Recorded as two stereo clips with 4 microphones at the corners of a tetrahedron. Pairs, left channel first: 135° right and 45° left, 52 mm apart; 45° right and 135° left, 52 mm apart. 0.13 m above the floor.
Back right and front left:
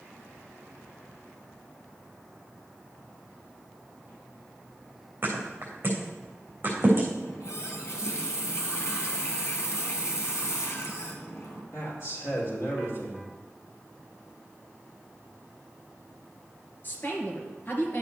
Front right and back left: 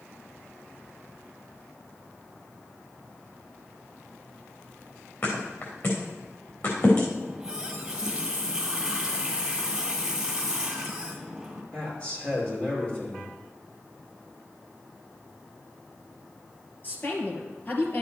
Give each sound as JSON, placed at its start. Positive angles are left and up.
{"t": 5.2, "sound": "a thud", "azimuth_deg": -5, "distance_m": 3.0}
{"t": 7.2, "sound": "a running tap", "azimuth_deg": -145, "distance_m": 1.9}
{"t": 11.7, "sound": "a man speaking", "azimuth_deg": -105, "distance_m": 4.5}
{"t": 16.8, "sound": "a woman speaking", "azimuth_deg": -90, "distance_m": 2.5}